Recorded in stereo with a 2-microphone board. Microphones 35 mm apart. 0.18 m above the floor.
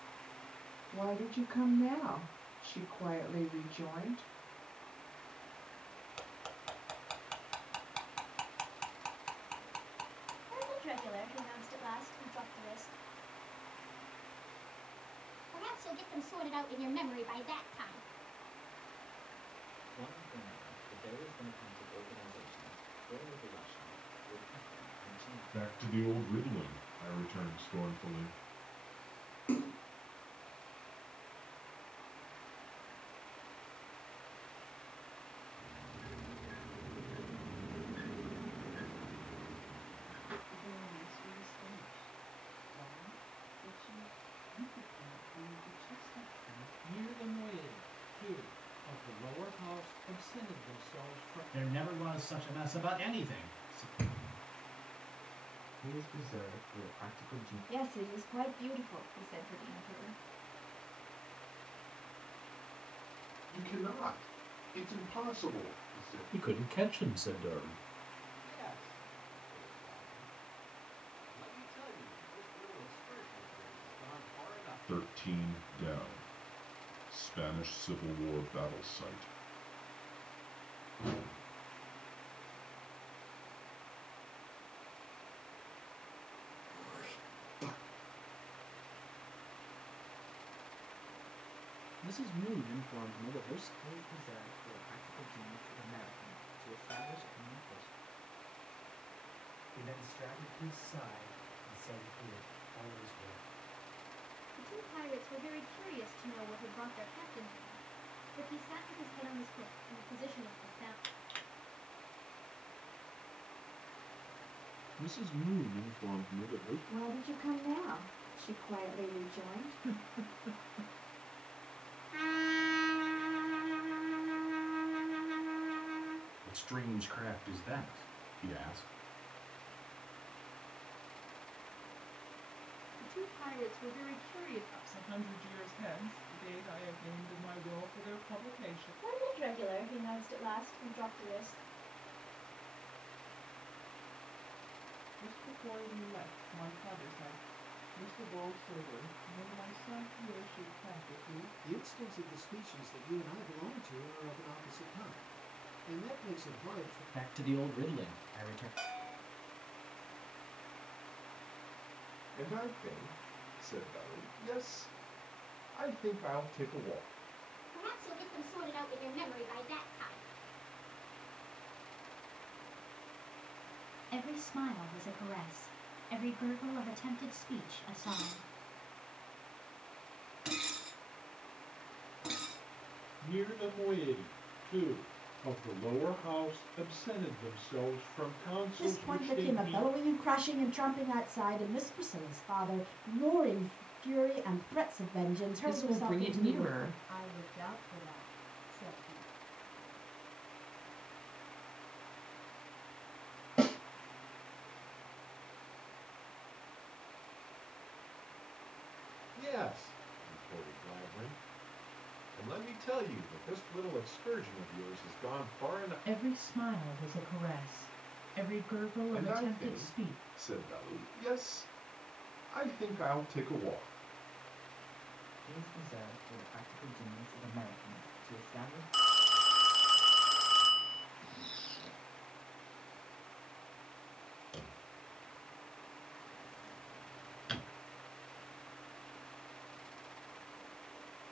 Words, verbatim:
"Why did you come now?" she quietly rejoined. "Perfect regular," he announced at last, and dropped the wrist. "Perhaps you'll get them sorted out in your memory by that time." One afternoon, the various independent organizations during the election were keeping unchanged. "Back to the old riddling," I returned scornfully. Very nicely distinguished. Why? Bet you you could plant one of the chestnut trees near the moyede. Two of the lower house absented themselves from... There never was such a mess about anything. So... He is preserved with a practical genius. "Yes, it is quite beautiful," he said dramatically. "You cannot. It's impossible," he said. "You couldn't catch him," said Darwin. "Yes," I replied. "Let me tell you, this little excursion of yours has gone far enough." thirteen down. Spanish Civil War battle site. Missus Moon informed me that this he is preserved for the practical genius of Americans to establish a communication. He then straddled his side and said he would always wear it. The two pirates were very curious to know what had brought their captain hither, but he sat with his head on his hook in a position of profound... Missus Moon informed me that this... "Why did you come now?" she quietly rejoined. "What strange craft is that?" he asked. The two pirates were very curious. Perhaps a hundred years hence, the date I have named in my will for their publication. "Perfect regular," he announced at last, and dropped the wrist. Just before we left, my father said, 'Mister Bolsover, may my son here shake hands with you?' The instincts of the species that you and I belong to are of an opposite kind, and that makes it hard for..." Back to the old riddling, I returned. "And I think," said Darwin, "yes, I think I'll take a walk." "Perhaps you'll get them sorted out in your memory by that time." Every smile was a caress, every gurgle of attempted speech a sigh. Near the moiety, two of the lower house absented themselves from councils. At this point there came a bellowing and crashing and tramping outside, and Miss Priscilla's father, roaring fury and threats of vengeance, hurled this himself bring it into nearer. The "I looked out for that," said he. "Yes," retorted Gladwin. "And let me tell you that this little excursion of yours has gone far enough." Every smile was a caress, every gurgle of and attempted I think, speech, said Darwin, "yes, I think I'll take a walk." He is preserved for the practical genius of Americans to establish...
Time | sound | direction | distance
0.9 | a woman speaking | 50° left (ahead or behind) | 1.8 m
6.2 | cutlery clinking | 25° left (ahead or behind) | 0.9 m
10.5 | a woman speaking | 10° right (ahead or behind) | 1.1 m
15.5 | a woman speaking | 5° left (ahead or behind) | 1.0 m
19.9 | a man speaking | 45° left (ahead or behind) | 2.5 m
25.5 | a man speaking | 45° left (ahead or behind) | 1.8 m
29.5 | a splash | 65° left (ahead or behind) | 0.8 m
35.5 | a sliding door | 50° right (ahead or behind) | 0.9 m
40.5 | a woman speaking | 35° left (ahead or behind) | 2 m
46.8 | a man speaking | 10° right (ahead or behind) | 1.2 m
51.5 | a man speaking | 20° right (ahead or behind) | 2.5 m
54.0 | a thud | 70° left (ahead or behind) | 2.5 m
55.8 | a man speaking | 35° right (ahead or behind) | 1.5 m
57.7 | a woman speaking | 10° right (ahead or behind) | 1.2 m
63.5 | a man speaking | 40° left (ahead or behind) | 2.5 m
66.3 | a man speaking | 25° right (ahead or behind) | 1.5 m
68.4 | a man speaking | 45° left (ahead or behind) | 2.5 m
74.9 | a man speaking | 35° left (ahead or behind) | 1.2 m
81.0 | a whoosh | 50° left (ahead or behind) | 1.5 m
86.7 | throat clearing | 5° left (ahead or behind) | 1.7 m
92.0 | a man speaking | 20° left (ahead or behind) | 1.0 m
93.8 | a man speaking | 35° left (ahead or behind) | 1.8 m
96.9 | a bell | 70° left (ahead or behind) | 0.7 m
99.8 | a man speaking | 55° left (ahead or behind) | 2.5 m
104.6 | a woman speaking | 25° right (ahead or behind) | 1.6 m
111.0 | crushing | 50° left (ahead or behind) | 0.7 m
115.0 | a man speaking | 20° left (ahead or behind) | 1.2 m
116.9 | a woman speaking | 35° right (ahead or behind) | 1.7 m
119.8 | a giggle | 50° right (ahead or behind) | 1.0 m
122.1 | a trumpet | 10° right (ahead or behind) | 0.8 m
126.5 | a man speaking | 30° right (ahead or behind) | 2 m
133.0 | a woman speaking | 30° left (ahead or behind) | 1.3 m
134.7 | a woman speaking | 20° right (ahead or behind) | 1.7 m
139.0 | a woman speaking | 60° left (ahead or behind) | 2.5 m
145.2 | a woman speaking | 70° left (ahead or behind) | 2.5 m
151.6 | a man speaking | 10° left (ahead or behind) | 1.9 m
157.1 | a man speaking | 15° left (ahead or behind) | 1.1 m
158.8 | a bell | 20° right (ahead or behind) | 1.0 m
162.3 | a man speaking | 5° left (ahead or behind) | 1.4 m
167.7 | a woman speaking | 50° left (ahead or behind) | 2.5 m
174.1 | a woman speaking | 30° left (ahead or behind) | 1.4 m
178.0 | dishes clattering | 15° right (ahead or behind) | 1.2 m
183.2 | a man speaking | 40° left (ahead or behind) | 1.9 m
188.8 | a woman speaking | 35° right (ahead or behind) | 1.1 m
195.7 | a woman speaking | 15° right (ahead or behind) | 1.1 m
197.1 | a woman speaking | centre (ahead or behind) | 1.7 m
203.6 | a snare drum | 30° left (ahead or behind) | 1.8 m
209.4 | a man speaking | 5° right (ahead or behind) | 1.9 m
216.1 | a woman speaking | 45° right (ahead or behind) | 2 m
219.1 | a man speaking | 15° right (ahead or behind) | 1.3 m
225.4 | a man speaking | 45° left (ahead or behind) | 2.5 m
228.9 | a phone ringing | centre (ahead or behind) | 0.8 m
231.2 | a squeak | 30° left (ahead or behind) | 0.6 m
234.5 | a drawer | 15° left (ahead or behind) | 0.8 m